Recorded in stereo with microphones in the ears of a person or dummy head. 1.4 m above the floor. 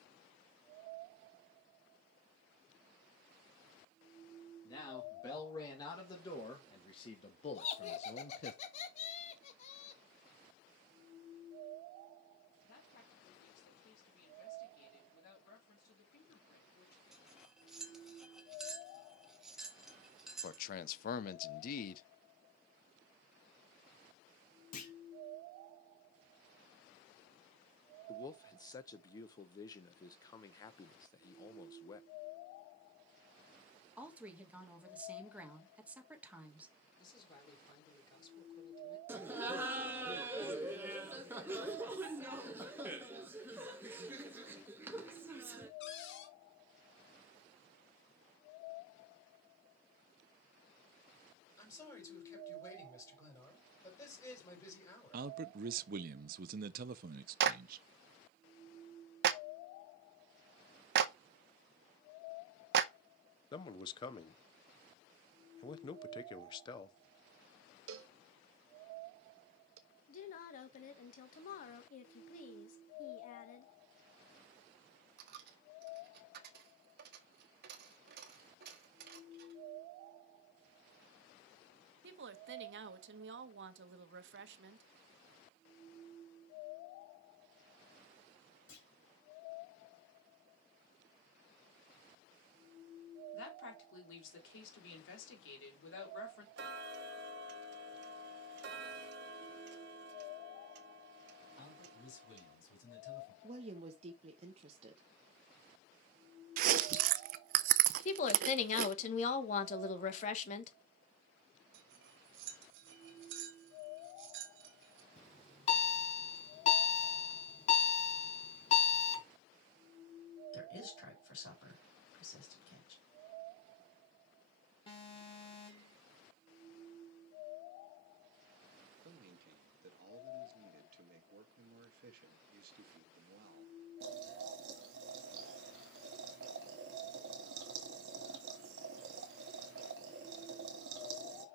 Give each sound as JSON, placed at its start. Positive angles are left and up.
{"t": 4.6, "sound": "a man speaking", "side_deg": 25, "distance_m": 3.0}
{"t": 7.5, "sound": "laughter", "side_deg": 45, "distance_m": 1.7}
{"t": 12.6, "sound": "a woman speaking", "side_deg": 60, "distance_m": 3.5}
{"t": 17.1, "sound": "cutlery clinking", "side_deg": 0, "distance_m": 1.4}
{"t": 20.4, "sound": "a man speaking", "side_deg": 55, "distance_m": 0.6}
{"t": 24.7, "sound": "a clunk", "side_deg": 45, "distance_m": 1.1}
{"t": 28.1, "sound": "a man speaking", "side_deg": 25, "distance_m": 0.6}
{"t": 34.0, "sound": "a woman speaking", "side_deg": -10, "distance_m": 1.4}
{"t": 37.0, "sound": "a man speaking", "side_deg": 30, "distance_m": 3.0}
{"t": 39.1, "sound": "laughter", "side_deg": -15, "distance_m": 0.8}
{"t": 45.8, "sound": "a cupboard door", "side_deg": 75, "distance_m": 1.3}
{"t": 51.6, "sound": "a man speaking", "side_deg": 20, "distance_m": 4.0}
{"t": 55.1, "sound": "a man speaking", "side_deg": -55, "distance_m": 0.6}
{"t": 57.4, "sound": "a clap", "side_deg": -65, "distance_m": 0.7}
{"t": 63.5, "sound": "a man speaking", "side_deg": 30, "distance_m": 0.7}
{"t": 67.9, "sound": "a cowbell", "side_deg": -70, "distance_m": 0.8}
{"t": 70.1, "sound": "a woman speaking", "side_deg": 55, "distance_m": 1.0}
{"t": 75.2, "sound": "a dropped coin", "side_deg": -60, "distance_m": 1.3}
{"t": 82.0, "sound": "a woman speaking", "side_deg": -70, "distance_m": 1.0}
{"t": 88.7, "sound": "a clunk", "side_deg": 75, "distance_m": 4.5}
{"t": 93.3, "sound": "a woman speaking", "side_deg": 85, "distance_m": 3.0}
{"t": 96.6, "sound": "ticking", "side_deg": -70, "distance_m": 1.3}
{"t": 101.6, "sound": "a man speaking", "side_deg": 85, "distance_m": 4.5}
{"t": 103.4, "sound": "a woman speaking", "side_deg": -40, "distance_m": 1.0}
{"t": 106.6, "sound": "chewing", "side_deg": -55, "distance_m": 0.5}
{"t": 108.0, "sound": "a woman speaking", "side_deg": 45, "distance_m": 1.3}
{"t": 111.7, "sound": "cutlery clinking", "side_deg": -70, "distance_m": 1.6}
{"t": 115.2, "sound": "a bell", "side_deg": 45, "distance_m": 4.0}
{"t": 120.5, "sound": "a woman speaking", "side_deg": 75, "distance_m": 4.5}
{"t": 124.9, "sound": "an alarm", "side_deg": 30, "distance_m": 2.5}
{"t": 129.0, "sound": "a man speaking", "side_deg": -60, "distance_m": 1.5}
{"t": 134.0, "sound": "boiling", "side_deg": -75, "distance_m": 1.6}